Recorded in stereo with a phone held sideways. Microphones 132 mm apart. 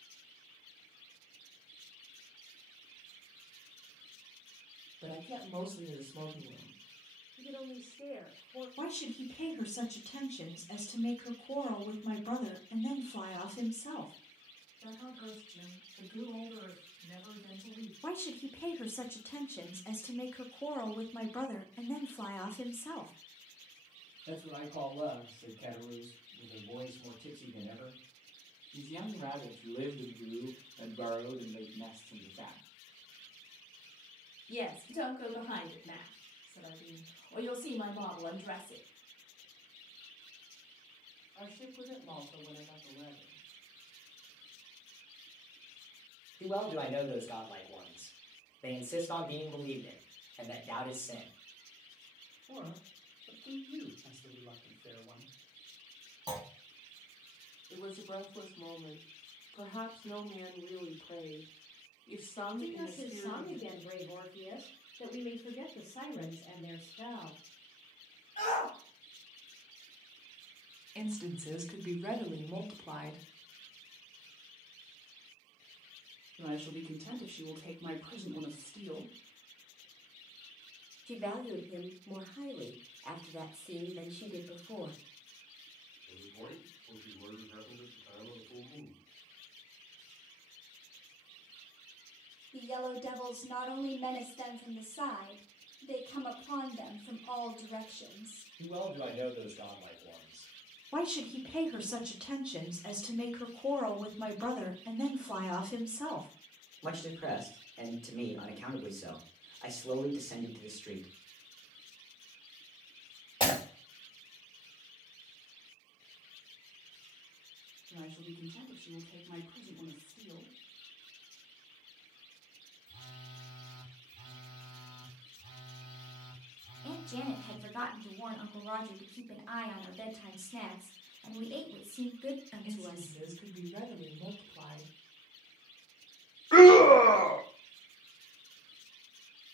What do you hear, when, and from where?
5.0 s a woman speaking: 40° right (ahead or behind), 0.6 m
7.4 s a woman speaking: 5° left (ahead or behind), 1.3 m
8.8 s a woman speaking: 55° left (ahead or behind), 0.7 m
14.8 s a woman speaking: centre (ahead or behind), 1.9 m
18.0 s a woman speaking: 15° left (ahead or behind), 0.5 m
24.3 s a man speaking: 65° right (ahead or behind), 0.8 m
28.7 s a man speaking: 40° left (ahead or behind), 1.0 m
34.5 s a woman speaking: 75° left (ahead or behind), 0.9 m
41.4 s a woman speaking: 10° left (ahead or behind), 1.7 m
46.4 s a man speaking: 15° left (ahead or behind), 0.9 m
52.5 s a man speaking: 20° right (ahead or behind), 1.3 m
56.3 s a clunk: 30° right (ahead or behind), 0.5 m
57.7 s a woman speaking: 40° left (ahead or behind), 0.5 m
62.6 s a woman speaking: 55° left (ahead or behind), 0.6 m
68.4 s a shout: 60° left (ahead or behind), 1.4 m
71.0 s a woman speaking: 5° right (ahead or behind), 0.6 m
76.4 s a woman speaking: 50° right (ahead or behind), 1.0 m
81.1 s a woman speaking: 5° right (ahead or behind), 0.7 m
86.1 s a man speaking: 5° left (ahead or behind), 1.7 m
92.5 s a woman speaking: 45° left (ahead or behind), 1.0 m
98.6 s a man speaking: 55° right (ahead or behind), 0.8 m
100.9 s a woman speaking: 10° right (ahead or behind), 0.8 m
106.8 s a man speaking: centre (ahead or behind), 1.6 m
113.4 s breaking glass: 35° left (ahead or behind), 1.5 m
117.9 s a woman speaking: 35° right (ahead or behind), 1.1 m
122.9 s a phone buzzing: 35° right (ahead or behind), 0.9 m
126.8 s a woman speaking: 5° right (ahead or behind), 1.0 m
132.6 s a woman speaking: 55° right (ahead or behind), 1.5 m
136.5 s a scream: 30° left (ahead or behind), 0.5 m